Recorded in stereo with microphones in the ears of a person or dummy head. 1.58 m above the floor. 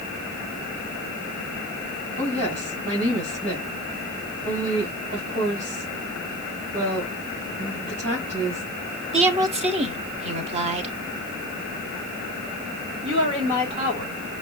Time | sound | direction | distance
2.2 | a woman speaking | 40° right (ahead or behind) | 2.5 m
9.1 | a woman speaking | 35° right (ahead or behind) | 0.8 m
13.0 | a woman speaking | 25° right (ahead or behind) | 1.3 m